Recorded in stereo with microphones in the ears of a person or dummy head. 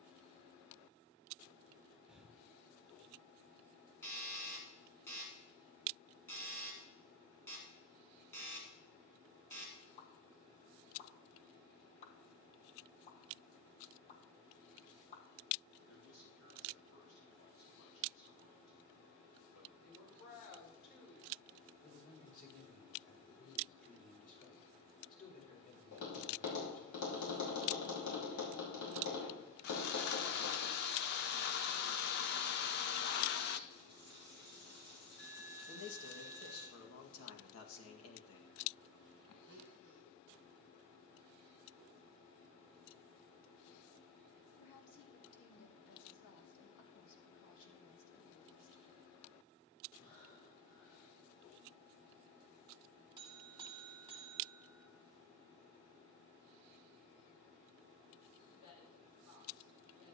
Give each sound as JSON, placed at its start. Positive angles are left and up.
{"t": 2.1, "sound": "breathing", "side_deg": -5, "distance_m": 0.5}
{"t": 4.0, "sound": "a doorbell", "side_deg": 15, "distance_m": 2.5}
{"t": 10.0, "sound": "a pop", "side_deg": 40, "distance_m": 1.4}
{"t": 15.9, "sound": "a man speaking", "side_deg": 70, "distance_m": 3.5}
{"t": 19.7, "sound": "a woman speaking", "side_deg": 60, "distance_m": 5.0}
{"t": 21.8, "sound": "a man speaking", "side_deg": 50, "distance_m": 5.5}
{"t": 25.9, "sound": "tapping", "side_deg": 75, "distance_m": 5.0}
{"t": 29.6, "sound": "sawing", "side_deg": 55, "distance_m": 0.5}
{"t": 33.7, "sound": "a dropped coin", "side_deg": 65, "distance_m": 3.5}
{"t": 35.7, "sound": "a man speaking", "side_deg": 75, "distance_m": 2.0}
{"t": 39.4, "sound": "a blender", "side_deg": 25, "distance_m": 3.0}
{"t": 44.6, "sound": "a woman speaking", "side_deg": 70, "distance_m": 2.0}
{"t": 50.0, "sound": "breathing", "side_deg": 55, "distance_m": 4.0}
{"t": 53.2, "sound": "a buzzer", "side_deg": -20, "distance_m": 1.6}
{"t": 58.5, "sound": "a woman speaking", "side_deg": 85, "distance_m": 4.5}